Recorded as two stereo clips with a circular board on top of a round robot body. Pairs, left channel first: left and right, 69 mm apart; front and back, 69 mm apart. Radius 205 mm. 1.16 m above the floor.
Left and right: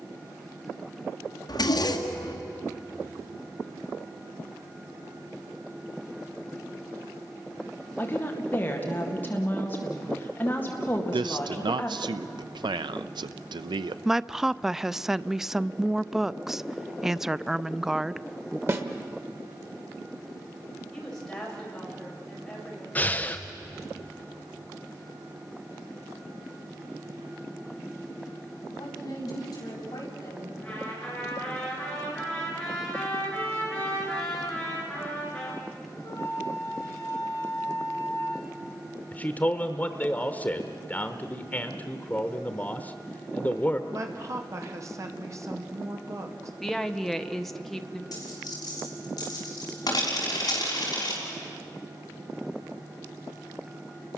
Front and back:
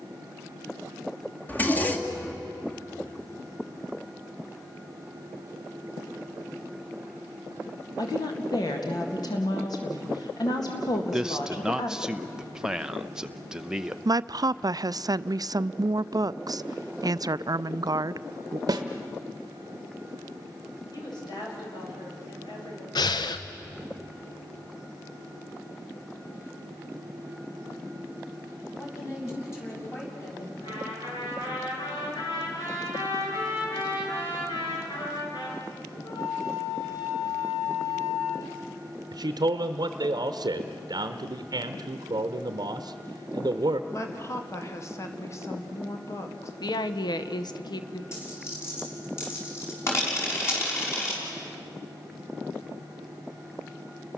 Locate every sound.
1.5 s a zipper: 70° left, 1.8 m
8.0 s a woman speaking: 25° left, 2 m
10.9 s a man speaking: 95° right, 0.7 m
14.1 s a woman speaking: 175° right, 0.5 m
18.7 s a snare drum: 145° right, 1.2 m
20.9 s a woman speaking: 5° left, 7 m
22.9 s breathing: 20° left, 0.8 m
28.8 s a woman speaking: 55° left, 7 m
30.6 s a trumpet: 10° left, 6.5 m
36.0 s a flute: 35° left, 2 m
39.1 s a man speaking: 160° left, 0.8 m
43.9 s a woman speaking: 45° right, 2.5 m
46.6 s a woman speaking: 5° left, 1.4 m
48.1 s a dropped coin: 55° left, 6 m